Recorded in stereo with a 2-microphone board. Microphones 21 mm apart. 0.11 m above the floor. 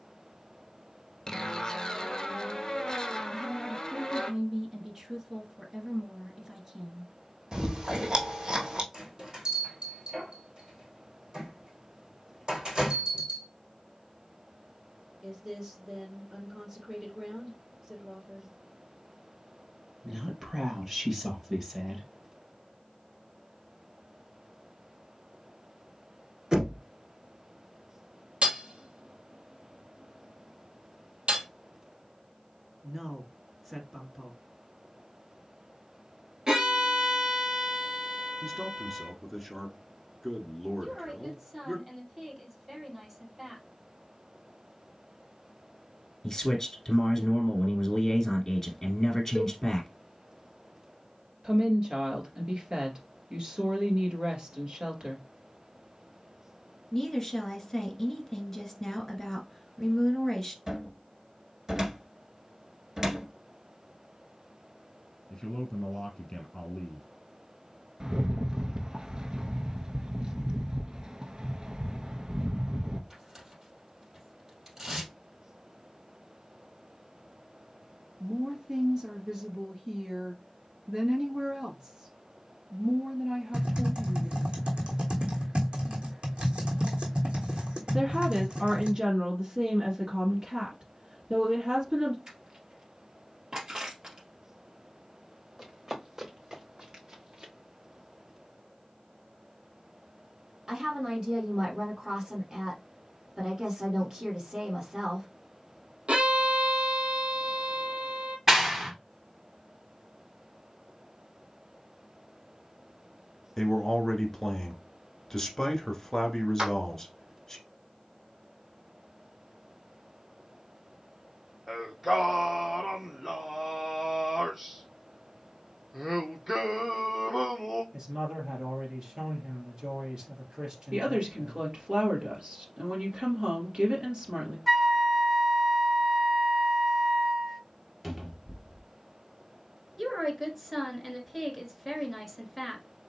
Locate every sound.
1.3 s a zipper: 30° left (ahead or behind), 0.9 m
3.3 s a woman speaking: 30° right (ahead or behind), 1.4 m
7.5 s chewing: 45° right (ahead or behind), 1.4 m
8.9 s a bell: 45° right (ahead or behind), 3 m
15.2 s a woman speaking: 25° right (ahead or behind), 3 m
20.0 s a woman speaking: 15° right (ahead or behind), 2.5 m
26.5 s knocking: 35° right (ahead or behind), 1.3 m
28.4 s hammering: 65° right (ahead or behind), 1.6 m
32.8 s a man speaking: 15° right (ahead or behind), 1.5 m
36.5 s a violin: 35° right (ahead or behind), 2.5 m
38.4 s a man speaking: 5° right (ahead or behind), 1.1 m
40.8 s a woman speaking: 15° right (ahead or behind), 3 m
46.2 s a man speaking: 15° left (ahead or behind), 1.4 m
49.4 s a cowbell: 30° left (ahead or behind), 1.3 m
51.4 s a woman speaking: 45° right (ahead or behind), 2 m
56.9 s a woman speaking: 15° left (ahead or behind), 1.3 m
60.7 s a cupboard door: 30° right (ahead or behind), 1.5 m
65.3 s a man speaking: 35° left (ahead or behind), 1.5 m
68.0 s a rattle: 45° right (ahead or behind), 0.7 m
73.1 s tearing paper: 25° right (ahead or behind), 3 m
78.2 s a woman speaking: 40° right (ahead or behind), 1.6 m
83.5 s typing on a keyboard: 60° right (ahead or behind), 1.4 m
87.9 s a woman speaking: 30° right (ahead or behind), 1.7 m
92.3 s crushing: 40° right (ahead or behind), 2.5 m
95.6 s running footsteps: 20° right (ahead or behind), 3 m; by 97.5 s 45° right (ahead or behind), 2.5 m
100.7 s a woman speaking: 45° right (ahead or behind), 2.5 m
106.1 s a violin: 75° right (ahead or behind), 0.9 m
108.5 s a clap: 20° right (ahead or behind), 2.0 m
113.6 s a man speaking: 20° left (ahead or behind), 1.1 m
116.6 s a clap: 60° right (ahead or behind), 1.8 m
121.7 s singing: 15° right (ahead or behind), 1.2 m
127.9 s a man speaking: 35° right (ahead or behind), 2.5 m
130.9 s a woman speaking: 45° right (ahead or behind), 2 m
134.7 s a flute: centre (ahead or behind), 0.5 m
138.0 s a cupboard door: 15° right (ahead or behind), 1.2 m
140.0 s a woman speaking: 5° right (ahead or behind), 1.3 m